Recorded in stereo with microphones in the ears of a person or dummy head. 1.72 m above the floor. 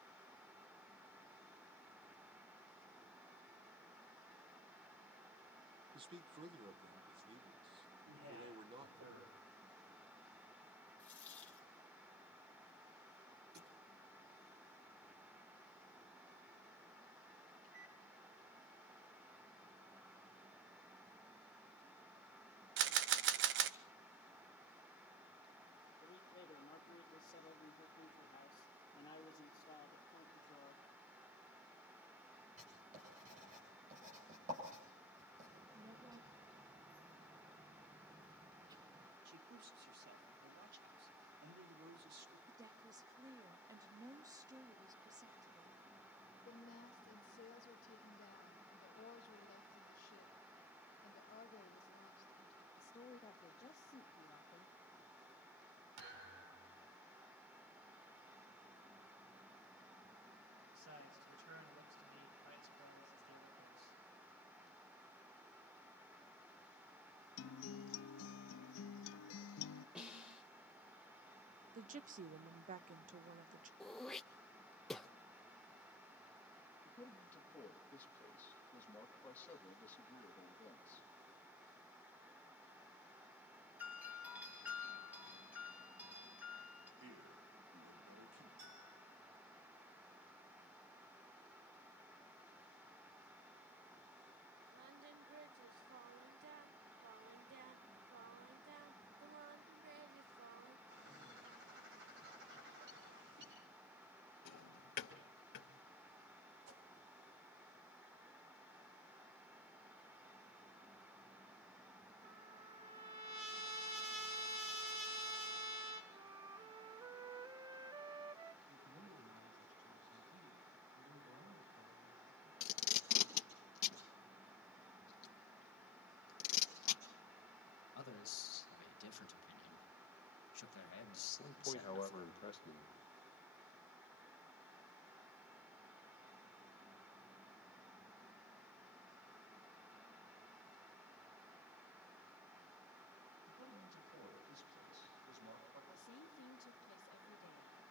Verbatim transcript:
To speak further of them as leaders, yeah. For they were not holy. A week later, Marguerite was settled in her country house, and I was installed at Comte de Jour. She posts herself in her watch house, under the roses street. The deck was clear, and no stir was perceptible. The mast and sails were taken down, and the oars were left in the ship, and the cargo was launched into the story that will just suit you, Arthur. Besides, to return looks to me quite as close as they were close. The gypsy woman beckoned to one of the children. According to Paul, this place was marked by several disagreeable events. Here, we had better keep. London Bridge is falling down, falling down, falling down. The London Bridge is falling. Others, of a different opinion, shook their heads. One point, however, impressed me. According to Paul, this place was marked by the same thing took place every day.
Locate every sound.
5.9 s a man speaking: 30° right (ahead or behind), 1.1 m
8.1 s a man speaking: 75° right (ahead or behind), 7.5 m
11.0 s a dropped coin: 15° left (ahead or behind), 2.5 m
13.5 s a thud: 60° right (ahead or behind), 7 m
17.6 s a microwave: 45° right (ahead or behind), 6 m
22.8 s a camera shutter: 60° right (ahead or behind), 0.7 m
26.0 s a man speaking: 25° left (ahead or behind), 1.5 m
32.6 s writing: 45° right (ahead or behind), 8 m
35.5 s a child speaking: 20° right (ahead or behind), 1.2 m
39.2 s a man speaking: 55° right (ahead or behind), 3 m
42.5 s a woman speaking: 20° right (ahead or behind), 1.0 m
46.5 s a woman speaking: 45° left (ahead or behind), 2 m
52.8 s a woman speaking: 20° left (ahead or behind), 0.6 m
56.0 s a thud: 70° right (ahead or behind), 3.5 m
60.7 s a man speaking: 85° right, 6 m
67.4 s a guitar: 85° left, 0.6 m
70.0 s a snare drum: centre (ahead or behind), 3 m
71.7 s a woman speaking: 45° right (ahead or behind), 0.6 m
73.8 s throat clearing: 5° left (ahead or behind), 0.5 m
76.8 s a man speaking: 15° left (ahead or behind), 2.5 m
83.8 s a doorbell: 5° right (ahead or behind), 5.5 m
87.0 s a man speaking: 85° right, 6 m
88.6 s a bell: 60° right (ahead or behind), 7.5 m
94.7 s singing: 60° right (ahead or behind), 0.8 m
100.9 s a bird: 70° right (ahead or behind), 8 m
104.5 s a drawer: 50° left (ahead or behind), 1.7 m
106.7 s a whoosh: 90° right, 2.5 m
112.2 s a trumpet: 45° right (ahead or behind), 4 m
116.1 s a flute: 25° right (ahead or behind), 0.5 m
118.6 s a man speaking: 45° right (ahead or behind), 8.5 m
122.6 s tape being pulled: 50° left (ahead or behind), 1.8 m
128.0 s a man speaking: 85° left, 2.5 m
131.4 s a man speaking: 25° left (ahead or behind), 1.4 m
143.5 s a man speaking: 60° right (ahead or behind), 9 m
145.9 s a woman speaking: 85° left, 1.8 m